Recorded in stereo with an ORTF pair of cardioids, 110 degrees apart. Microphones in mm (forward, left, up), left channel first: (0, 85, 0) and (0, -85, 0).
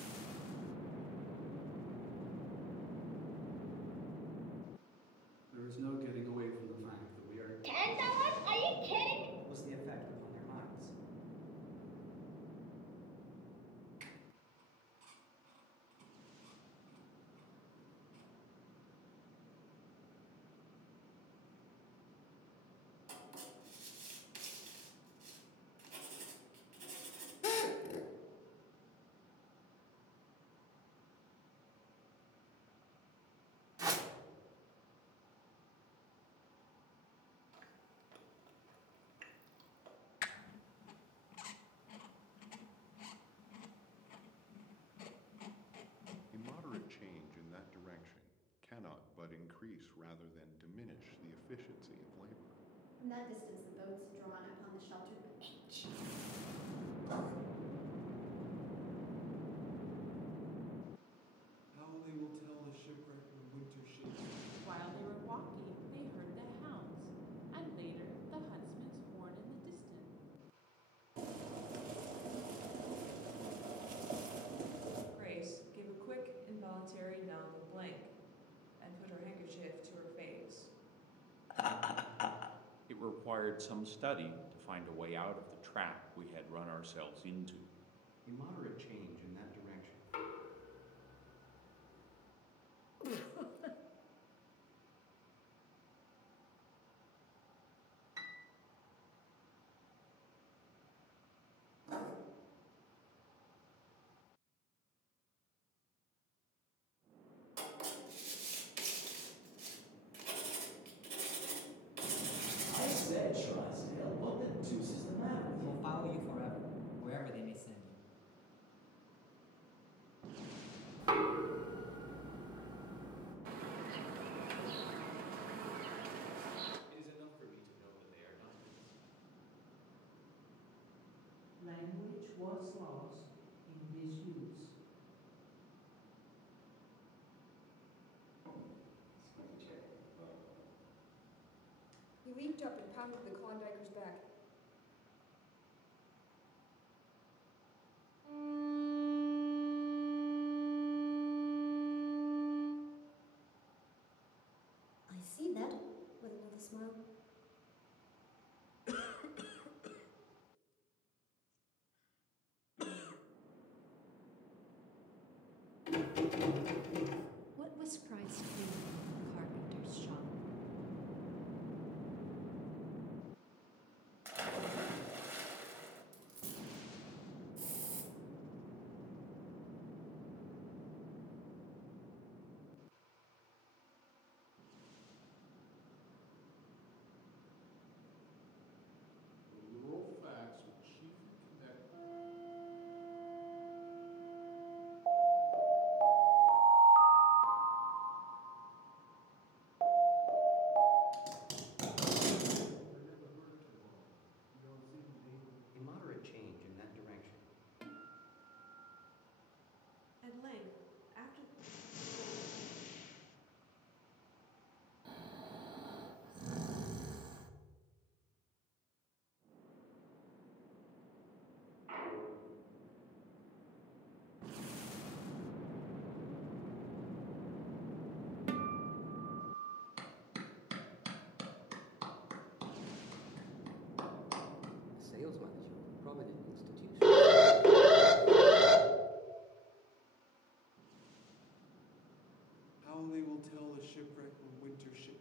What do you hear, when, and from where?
5.5 s a man speaking: 65° right, 2 m
7.6 s a shout: 50° right, 1.2 m
9.4 s a man speaking: 70° right, 2 m
14.0 s a squeak: 60° right, 1.8 m
23.1 s writing: 60° right, 1.8 m
27.4 s a drill: 50° left, 1.1 m
33.8 s a whoosh: 25° right, 0.7 m
37.5 s chewing: 55° right, 0.9 m
40.2 s a squeak: 65° left, 0.5 m
46.3 s a man speaking: straight ahead, 0.5 m
53.0 s a woman speaking: 65° right, 1.7 m
55.4 s whispering: 60° right, 1.6 m
57.1 s writing: 60° right, 1.6 m
61.7 s a man speaking: 55° right, 1.6 m
64.6 s a woman speaking: 25° right, 0.6 m
71.2 s boiling: 60° right, 1.0 m
75.1 s a woman speaking: 50° right, 1.4 m
81.5 s laughter: 60° left, 0.7 m
82.9 s a man speaking: 40° right, 0.6 m
88.3 s a man speaking: 50° right, 1.5 m
90.1 s knocking: 50° left, 1.1 m
93.0 s a giggle: 60° left, 0.5 m
98.2 s a piano: 20° right, 0.8 m
101.9 s writing: 65° right, 1.7 m
107.6 s writing: 70° right, 1.7 m
112.7 s a man speaking: 70° right, 2.5 m
115.6 s a man speaking: 50° left, 1.4 m
121.0 s knocking: 30° right, 0.8 m
123.5 s a bird: 65° right, 0.6 m
126.9 s a man speaking: 70° right, 1.7 m
131.6 s a woman speaking: 60° right, 1.8 m
138.4 s a squeak: 70° right, 2.5 m
142.2 s a woman speaking: 40° left, 1.0 m
148.2 s a violin: 65° right, 1.4 m
155.1 s a woman speaking: 55° left, 1.2 m
158.9 s a cough: 50° left, 0.7 m
165.9 s a rattle: 45° left, 1.1 m
167.6 s a woman speaking: 55° right, 0.5 m
174.2 s a splash: 15° right, 0.9 m
176.1 s a dropped coin: 70° right, 1.7 m
177.6 s a hiss: 60° right, 1.7 m
189.5 s a man speaking: 65° right, 2 m
191.9 s a flute: 45° right, 0.9 m
195.1 s an alarm: 50° right, 1.0 m
201.1 s tape being pulled: 60° right, 1.7 m
202.9 s a man speaking: 60° right, 1.6 m
205.7 s a man speaking: 60° left, 1.1 m
207.8 s a guitar: straight ahead, 0.8 m
210.2 s a woman speaking: 50° right, 1.5 m
211.6 s an explosion: 55° left, 0.5 m
215.1 s snoring: 30° right, 0.6 m
221.9 s a clunk: 65° right, 2.0 m
228.5 s a guitar: 50° right, 0.6 m
230.0 s a clap: 45° right, 1.3 m
235.0 s a man speaking: 25° right, 0.7 m
237.0 s an alarm: 5° right, 0.8 m
242.8 s a man speaking: 60° left, 0.9 m